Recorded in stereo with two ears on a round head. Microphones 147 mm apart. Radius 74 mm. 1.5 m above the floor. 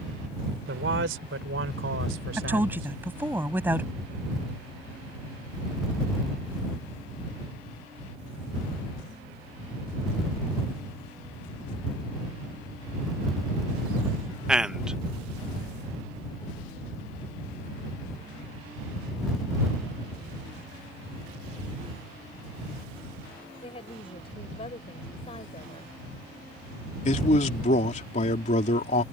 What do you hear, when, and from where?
0.7 s a man speaking: 80° right; by 2.9 s 90° right
2.4 s a woman speaking: 10° right (ahead or behind)
14.5 s a man speaking: 5° right (ahead or behind)
23.6 s a woman speaking: 35° left (ahead or behind)
27.1 s a man speaking: 45° left (ahead or behind)